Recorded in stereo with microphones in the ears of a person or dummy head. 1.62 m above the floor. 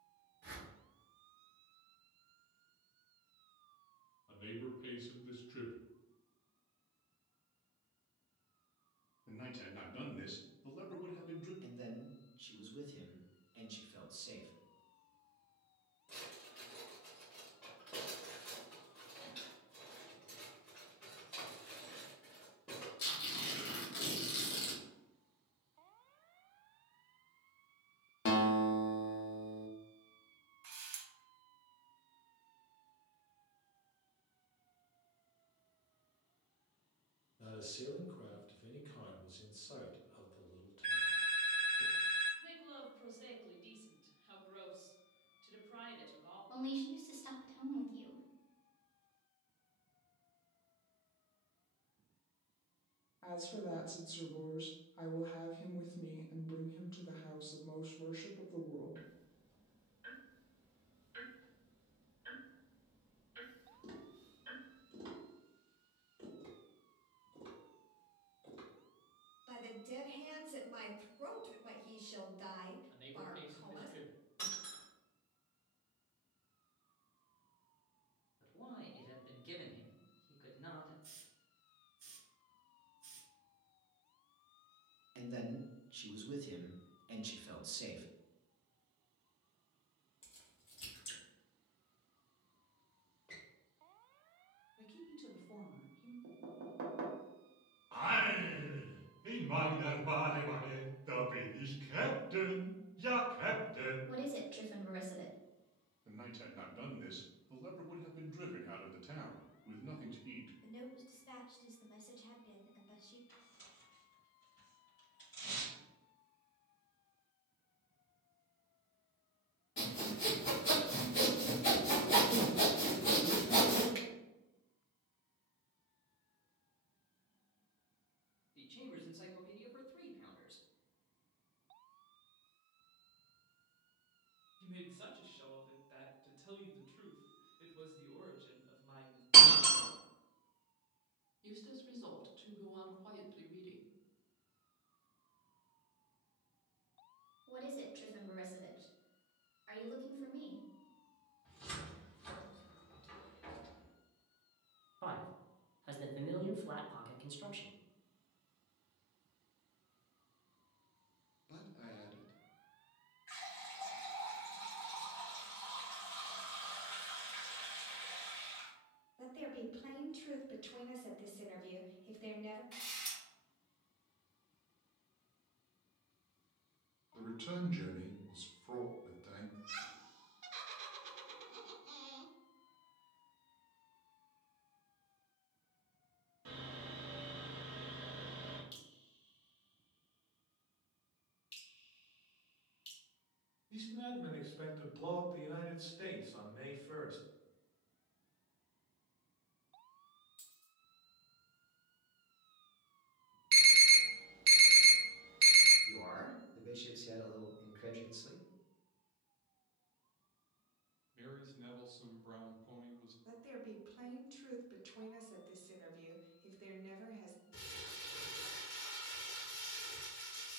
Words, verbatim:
A neighbor pays him this tribute. The night I had not done this, the leper would have been dripped. And then she was with him, and she felt safe. Not a sailing craft of any kind was in sight of the little town. Make love prosaically decent, how gross, to deprive it of all. Only she used to stop at home with you. As for that, said Sir Bors, I will have him with me and bring him to the house of most worship of the world. Dead hands at my throat, but he shall die. A neighbor pays him his tribute. But why it had been given him, he could not. And then she was with him, and she felt safe. By keeping to the former, he... I... In meiner Badewanne, da bin ich Captain, ja Captain. What is it, Tryphon? The night I had not done this, the leper would have been driven out of the town, with nothing to eat. The note was dispatched as the message had been, and thus she... The Chambers Encyclopedia for three pounders. You made such a show of it that, to tell you the truth, it was the origin of my myth. Eustace resolved to go on quietly reading. What is it, Tryphon Borisovich? Are you looking for me? Five. Has the familiar flat pocket construction. But I added. Let there be plain truth between us at this interview, if there never... The return journey was fraught with danger. These madmen expect to blow up the United States on May first. You are? The bishop said a little incredulously. Mary's nettlesome brown pony was... Let there be plain truth between us at this interview, if there never has...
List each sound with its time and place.
0.4 s a whoosh: 40° right (ahead or behind), 1.0 m
4.3 s a man speaking: 25° left (ahead or behind), 1.4 m
9.3 s a man speaking: 40° left (ahead or behind), 0.5 m
11.6 s a man speaking: 75° right (ahead or behind), 1.0 m
16.1 s a drawer: 5° left (ahead or behind), 0.9 m
23.0 s tearing paper: 55° left (ahead or behind), 0.8 m
28.2 s a guitar: 65° left (ahead or behind), 0.5 m
30.6 s a camera shutter: 55° right (ahead or behind), 0.5 m
37.4 s a man speaking: 35° left (ahead or behind), 0.7 m
40.8 s a phone ringing: 30° left (ahead or behind), 1.0 m
42.4 s a woman speaking: 40° right (ahead or behind), 1.2 m
46.5 s a woman speaking: 25° left (ahead or behind), 1.1 m
53.2 s a woman speaking: 25° left (ahead or behind), 0.6 m
59.0 s ticking: 15° right (ahead or behind), 1.2 m
63.8 s tapping: 20° right (ahead or behind), 1.5 m
66.4 s tapping: 25° right (ahead or behind), 1.2 m
69.5 s a woman speaking: 45° right (ahead or behind), 1.3 m
72.9 s a man speaking: 10° right (ahead or behind), 1.0 m
74.4 s breaking glass: 25° left (ahead or behind), 1.2 m
78.4 s a man speaking: 40° left (ahead or behind), 1.0 m
81.0 s a hiss: 60° right (ahead or behind), 1.0 m
85.2 s a man speaking: 75° right (ahead or behind), 0.6 m
90.2 s a crack: 35° left (ahead or behind), 0.8 m
93.3 s a squeak: 5° left (ahead or behind), 0.9 m
94.8 s a woman speaking: 10° left (ahead or behind), 1.2 m
96.2 s knocking: 60° right (ahead or behind), 0.6 m
97.9 s singing: 20° right (ahead or behind), 0.5 m
104.0 s a woman speaking: 30° right (ahead or behind), 1.3 m
106.0 s a man speaking: 20° right (ahead or behind), 0.9 m
110.6 s a woman speaking: 25° left (ahead or behind), 1.3 m
113.3 s tearing paper: 25° left (ahead or behind), 1.6 m
119.8 s sawing: 35° left (ahead or behind), 1.0 m
124.0 s a finger snap: 20° right (ahead or behind), 0.5 m
128.6 s a man speaking: 25° left (ahead or behind), 0.6 m
134.6 s a woman speaking: 25° right (ahead or behind), 0.7 m
139.3 s breaking glass: 5° right (ahead or behind), 2.0 m
141.4 s a woman speaking: 25° right (ahead or behind), 1.6 m
147.5 s a woman speaking: 60° right (ahead or behind), 1.1 m
151.4 s a cupboard door: 5° left (ahead or behind), 0.8 m
155.0 s a man speaking: 60° right (ahead or behind), 0.7 m
161.5 s a man speaking: 55° left (ahead or behind), 0.5 m
163.3 s a running tap: 20° left (ahead or behind), 0.9 m
169.2 s a woman speaking: 40° right (ahead or behind), 1.6 m
172.7 s a camera shutter: 5° left (ahead or behind), 0.9 m
177.1 s a man speaking: 20° right (ahead or behind), 0.5 m
179.5 s laughter: 40° right (ahead or behind), 0.5 m
186.4 s sawing: 80° right, 1.0 m
188.7 s dripping: 35° left (ahead or behind), 1.4 m
193.7 s a man speaking: 25° right (ahead or behind), 1.5 m
200.4 s a dropped coin: 20° left (ahead or behind), 1.0 m
203.5 s an alarm: 35° right (ahead or behind), 1.7 m
205.8 s a man speaking: 65° right (ahead or behind), 1.2 m
211.1 s a man speaking: 45° right (ahead or behind), 0.8 m
213.2 s a woman speaking: 85° right, 0.8 m
217.5 s crumpling: 60° left (ahead or behind), 0.6 m